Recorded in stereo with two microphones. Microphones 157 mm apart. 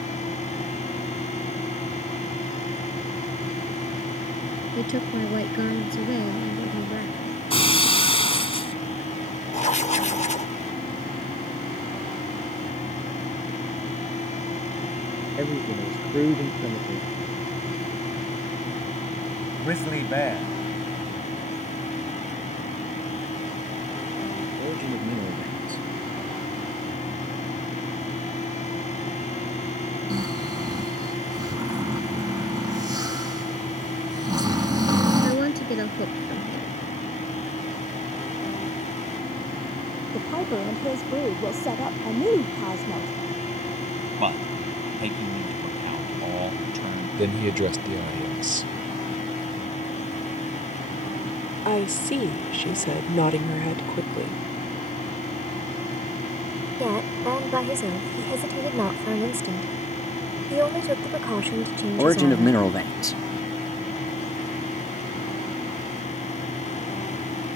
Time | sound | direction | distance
4.8 | a woman speaking | 55° left (ahead or behind) | ?
7.5 | breaking glass | 35° left (ahead or behind) | ?
9.5 | writing | 45° left (ahead or behind) | ?
15.4 | a man speaking | centre (ahead or behind) | ?
19.6 | a man speaking | 15° left (ahead or behind) | ?
24.6 | a man speaking | 60° right (ahead or behind) | ?
30.1 | snoring | 25° right (ahead or behind) | ?
35.2 | a woman speaking | 85° left | ?
40.1 | a woman speaking | 20° left (ahead or behind) | ?
44.2 | a man speaking | 50° right (ahead or behind) | ?
47.2 | a man speaking | 55° right (ahead or behind) | ?
51.6 | a woman speaking | 55° left (ahead or behind) | ?
56.8 | a woman speaking | 15° right (ahead or behind) | ?
62.0 | a man speaking | 20° left (ahead or behind) | ?